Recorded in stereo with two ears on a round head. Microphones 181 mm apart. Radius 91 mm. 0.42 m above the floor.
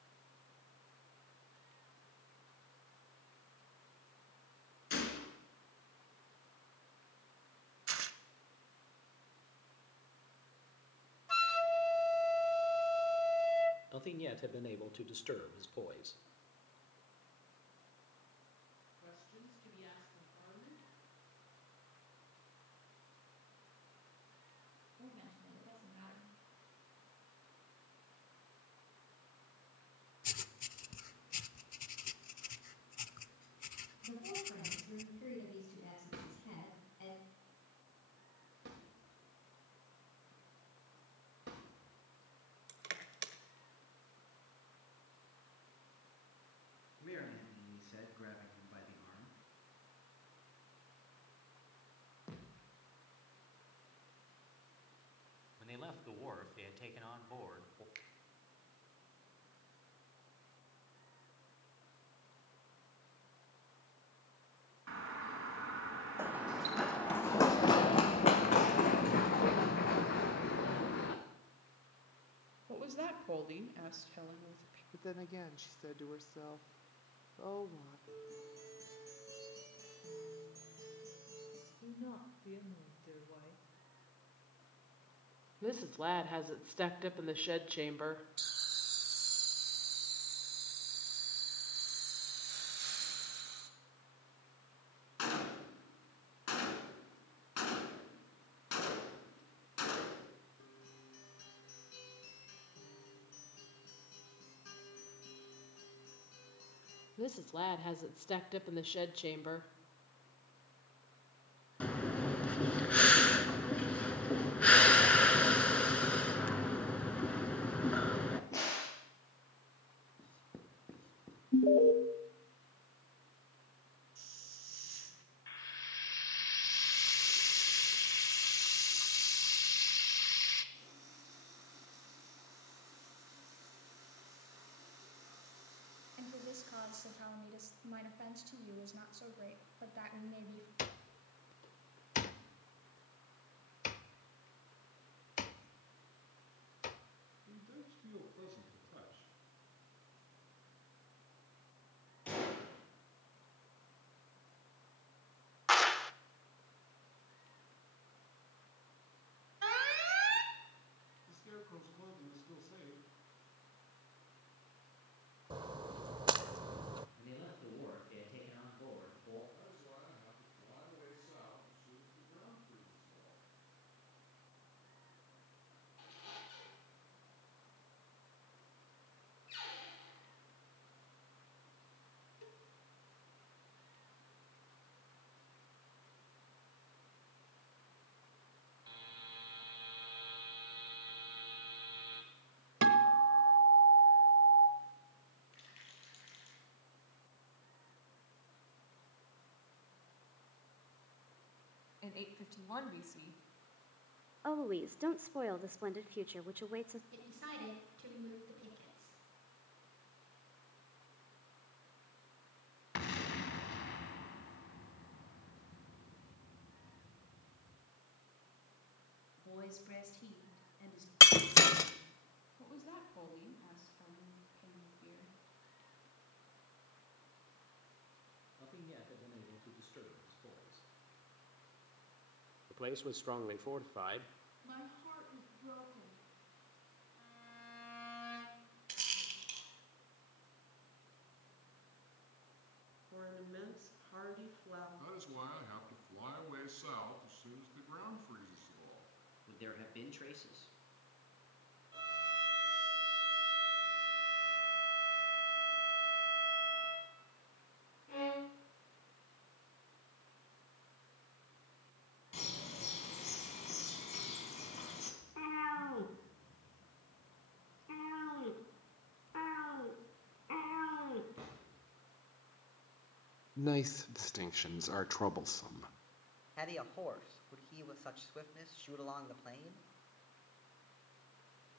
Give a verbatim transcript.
Nothing yet had been able to disturb his poise. Questions to be asked of Parliament? Don't mention it, it doesn't matter. The forefront during the period of these two absences had, as Come here, Anthony, he said, grabbing him by the arm. When they left the wharf, they had taken on board What was that, Pauline? Asked Helen with a peek. But then again, she said to herself, oh, what? Do not be annoyed, dear wife. Missus Ladd has it stacked up in the shed chamber. Missus Ladd has it stacked up in the shed chamber. And for this cause, said Palamedes, mine offense to you is not so great, but that we may be... He does feel pleasant to touch. The Scarecrow's clothing is still safe. When they left the wharf, they had taken on board both. That's why I have to fly away south as soon as the ground freezes thaw. In eight fifty-one B C. Oh, Louise, don't spoil the splendid future which awaits us. It decided to remove the pickets. The boy's breast heaved and his... What was that, Pauline? Asked Helen with pain and fear. Nothing yet had been able to disturb his poise. The place was strongly fortified. My heart is broken. For an immense, hardy flower. That is why I have to fly away south as soon as the ground freezes thaw. Would there have been traces? Nice distinctions are troublesome. Had he a horse, would he with such swiftness shoot along the plain?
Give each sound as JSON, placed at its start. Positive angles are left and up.
{"t": 4.9, "sound": "a gunshot", "side_deg": 50, "distance_m": 5.0}
{"t": 7.9, "sound": "tearing paper", "side_deg": -65, "distance_m": 0.8}
{"t": 11.3, "sound": "a flute", "side_deg": 0, "distance_m": 1.1}
{"t": 13.9, "sound": "a man speaking", "side_deg": 35, "distance_m": 1.7}
{"t": 19.0, "sound": "a woman speaking", "side_deg": 65, "distance_m": 8.5}
{"t": 25.0, "sound": "a woman speaking", "side_deg": -30, "distance_m": 9.0}
{"t": 30.2, "sound": "writing", "side_deg": 40, "distance_m": 0.6}
{"t": 34.0, "sound": "a woman speaking", "side_deg": 65, "distance_m": 9.0}
{"t": 36.1, "sound": "a thud", "side_deg": -50, "distance_m": 6.5}
{"t": 42.7, "sound": "crushing", "side_deg": -55, "distance_m": 1.6}
{"t": 47.0, "sound": "a man speaking", "side_deg": 80, "distance_m": 6.5}
{"t": 52.3, "sound": "a thud", "side_deg": 15, "distance_m": 7.0}
{"t": 55.6, "sound": "a man speaking", "side_deg": 0, "distance_m": 3.0}
{"t": 58.0, "sound": "a finger snap", "side_deg": -45, "distance_m": 2.0}
{"t": 64.9, "sound": "a doorbell", "side_deg": -70, "distance_m": 5.0}
{"t": 66.2, "sound": "running footsteps", "side_deg": -10, "distance_m": 1.7}
{"t": 72.7, "sound": "a woman speaking", "side_deg": -35, "distance_m": 2.0}
{"t": 74.9, "sound": "a woman speaking", "side_deg": 20, "distance_m": 0.7}
{"t": 78.1, "sound": "a guitar", "side_deg": -15, "distance_m": 6.0}
{"t": 81.8, "sound": "a woman speaking", "side_deg": 45, "distance_m": 1.7}
{"t": 85.6, "sound": "a woman speaking", "side_deg": -5, "distance_m": 1.3}
{"t": 88.4, "sound": "laughter", "side_deg": -50, "distance_m": 2.0}
{"t": 95.2, "sound": "a gunshot", "side_deg": 80, "distance_m": 3.5}
{"t": 100.6, "sound": "a guitar", "side_deg": 70, "distance_m": 4.0}
{"t": 107.2, "sound": "a woman speaking", "side_deg": 25, "distance_m": 0.9}
{"t": 111.8, "sound": "breathing", "side_deg": 5, "distance_m": 1.9}
{"t": 118.5, "sound": "a crack", "side_deg": 15, "distance_m": 10.0}
{"t": 120.2, "sound": "writing", "side_deg": 5, "distance_m": 1.4}
{"t": 121.5, "sound": "an alarm", "side_deg": 35, "distance_m": 1.6}
{"t": 124.2, "sound": "a hiss", "side_deg": -65, "distance_m": 2.5}
{"t": 125.5, "sound": "frying", "side_deg": 15, "distance_m": 1.2}
{"t": 130.7, "sound": "a running tap", "side_deg": -15, "distance_m": 6.0}
{"t": 136.2, "sound": "a woman speaking", "side_deg": -50, "distance_m": 2.5}
{"t": 140.8, "sound": "an alarm clock", "side_deg": 40, "distance_m": 0.8}
{"t": 147.5, "sound": "a man speaking", "side_deg": -55, "distance_m": 5.5}
{"t": 152.3, "sound": "a gunshot", "side_deg": 5, "distance_m": 9.0}
{"t": 155.7, "sound": "a clap", "side_deg": 0, "distance_m": 0.6}
{"t": 159.6, "sound": "an alarm", "side_deg": -70, "distance_m": 2.0}
{"t": 161.3, "sound": "a man speaking", "side_deg": 15, "distance_m": 4.5}
{"t": 165.5, "sound": "a splash", "side_deg": -25, "distance_m": 0.6}
{"t": 167.2, "sound": "a man speaking", "side_deg": 55, "distance_m": 7.0}
{"t": 169.5, "sound": "a man speaking", "side_deg": 40, "distance_m": 7.0}
{"t": 176.0, "sound": "a squeak", "side_deg": 85, "distance_m": 7.5}
{"t": 182.4, "sound": "a cowbell", "side_deg": 80, "distance_m": 1.7}
{"t": 188.9, "sound": "a buzzer", "side_deg": -20, "distance_m": 2.5}
{"t": 192.8, "sound": "a guitar", "side_deg": -65, "distance_m": 1.7}
{"t": 195.5, "sound": "a rattle", "side_deg": 30, "distance_m": 7.5}
{"t": 202.0, "sound": "a woman speaking", "side_deg": 15, "distance_m": 2.5}
{"t": 204.4, "sound": "a woman speaking", "side_deg": -10, "distance_m": 0.8}
{"t": 207.1, "sound": "a woman speaking", "side_deg": -70, "distance_m": 6.0}
{"t": 212.9, "sound": "an explosion", "side_deg": 60, "distance_m": 2.0}
{"t": 219.4, "sound": "a woman speaking", "side_deg": 65, "distance_m": 7.0}
{"t": 221.2, "sound": "breaking glass", "side_deg": 15, "distance_m": 1.1}
{"t": 222.6, "sound": "a woman speaking", "side_deg": 30, "distance_m": 3.5}
{"t": 228.6, "sound": "a man speaking", "side_deg": 15, "distance_m": 6.0}
{"t": 232.7, "sound": "a man speaking", "side_deg": -20, "distance_m": 0.8}
{"t": 234.6, "sound": "a woman speaking", "side_deg": -45, "distance_m": 4.0}
{"t": 237.2, "sound": "a violin", "side_deg": 10, "distance_m": 6.0}
{"t": 238.9, "sound": "a rattle", "side_deg": -40, "distance_m": 3.0}
{"t": 243.1, "sound": "a woman speaking", "side_deg": -60, "distance_m": 4.5}
{"t": 245.0, "sound": "a man speaking", "side_deg": -75, "distance_m": 3.5}
{"t": 249.5, "sound": "a man speaking", "side_deg": 35, "distance_m": 3.5}
{"t": 251.9, "sound": "a violin", "side_deg": -20, "distance_m": 4.0}
{"t": 258.1, "sound": "a violin", "side_deg": 40, "distance_m": 8.5}
{"t": 262.3, "sound": "a bird", "side_deg": 35, "distance_m": 3.0}
{"t": 265.2, "sound": "a cat meowing", "side_deg": 70, "distance_m": 2.5}
{"t": 271.4, "sound": "a thud", "side_deg": -15, "distance_m": 10.0}
{"t": 273.6, "sound": "a man speaking", "side_deg": 15, "distance_m": 0.8}
{"t": 276.6, "sound": "a man speaking", "side_deg": 5, "distance_m": 1.7}